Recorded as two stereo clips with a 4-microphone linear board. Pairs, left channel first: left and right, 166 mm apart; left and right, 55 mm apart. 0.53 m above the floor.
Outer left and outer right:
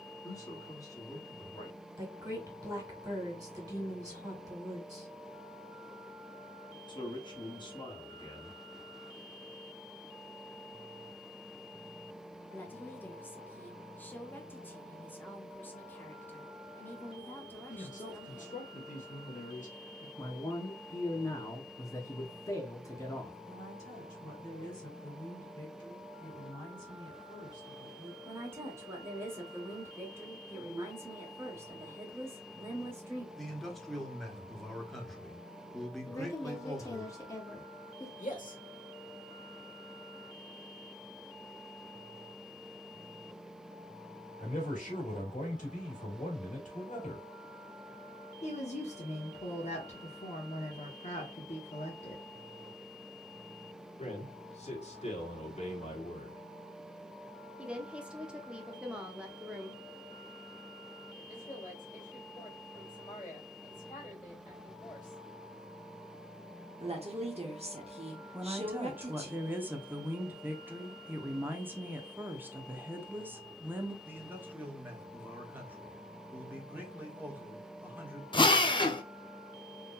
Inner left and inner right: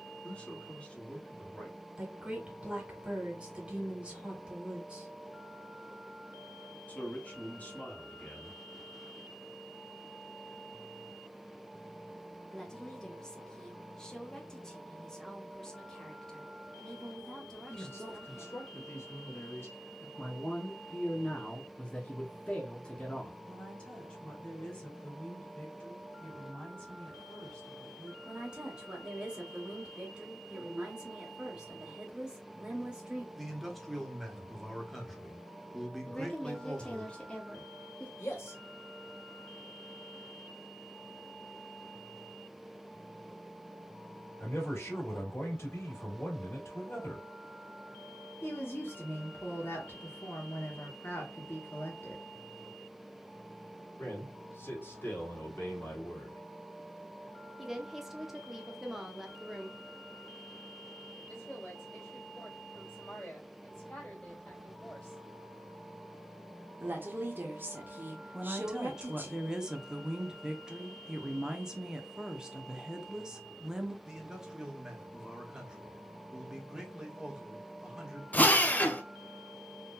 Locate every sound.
0.2 s a man speaking: 20° left (ahead or behind), 1.2 m
2.0 s a woman speaking: 20° right (ahead or behind), 2 m
6.9 s a man speaking: 25° left (ahead or behind), 1.1 m
12.5 s a woman speaking: 10° left (ahead or behind), 0.7 m
17.7 s a man speaking: 50° left (ahead or behind), 1.4 m
20.2 s a man speaking: 20° left (ahead or behind), 0.6 m
23.5 s a woman speaking: 20° left (ahead or behind), 2 m
28.2 s a woman speaking: 15° right (ahead or behind), 1.6 m
33.4 s a man speaking: centre (ahead or behind), 1.1 m
36.1 s a woman speaking: 20° left (ahead or behind), 0.7 m
38.2 s a man speaking: 50° left (ahead or behind), 1.8 m
44.4 s a man speaking: 50° left (ahead or behind), 2.0 m
48.4 s a woman speaking: 45° left (ahead or behind), 0.9 m
54.0 s a man speaking: 40° left (ahead or behind), 1.6 m
57.6 s a woman speaking: 5° right (ahead or behind), 0.7 m
61.2 s a woman speaking: 25° left (ahead or behind), 2 m
66.8 s a woman speaking: 40° right (ahead or behind), 1.0 m
68.3 s a woman speaking: 10° right (ahead or behind), 0.7 m
74.0 s a man speaking: 10° right (ahead or behind), 1.1 m
78.3 s a drill: 30° left (ahead or behind), 0.5 m